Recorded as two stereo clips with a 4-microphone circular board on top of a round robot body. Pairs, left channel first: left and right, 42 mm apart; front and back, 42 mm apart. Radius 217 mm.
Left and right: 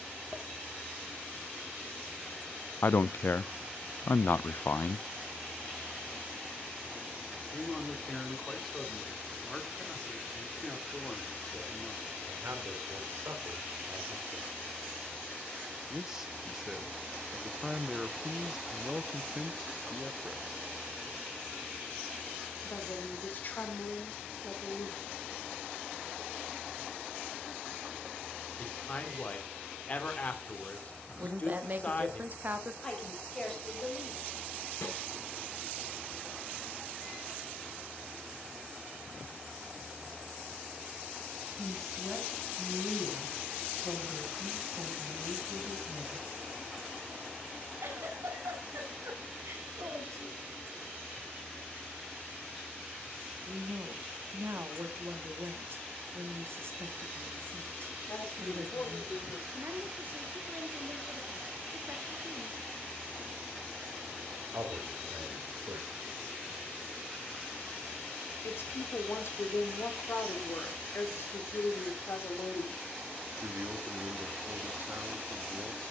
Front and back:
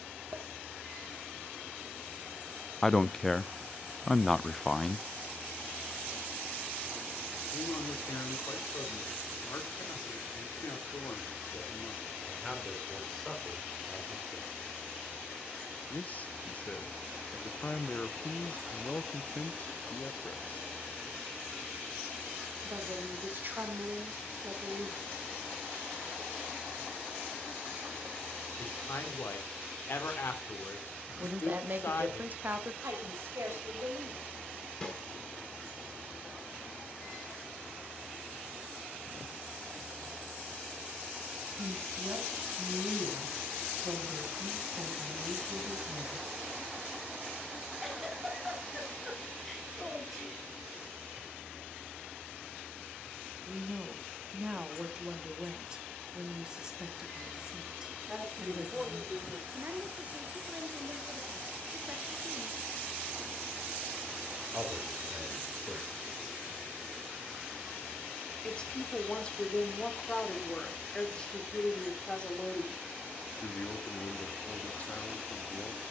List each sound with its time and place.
0.3 s a clink: 155° right, 1.5 m
2.8 s a man speaking: 80° left, 0.6 m
7.5 s a man speaking: 5° left, 2.5 m
12.3 s a man speaking: 85° right, 3.5 m
15.9 s a man speaking: 20° right, 1.0 m
22.6 s a woman speaking: 135° left, 3 m
28.6 s a man speaking: 30° left, 2.5 m
31.2 s a woman speaking: 135° right, 2.0 m
32.8 s a woman speaking: 165° left, 6.5 m
34.8 s a snare drum: 75° left, 5.5 m
41.6 s a woman speaking: 175° left, 5.5 m
47.8 s a giggle: 95° right, 3.5 m
53.5 s a woman speaking: 110° right, 2.5 m
58.1 s a man speaking: 95° left, 3.5 m
59.5 s a woman speaking: 130° right, 3 m
64.5 s a man speaking: 105° right, 4 m
68.4 s a woman speaking: 65° left, 3.5 m
73.4 s a man speaking: 55° right, 1.8 m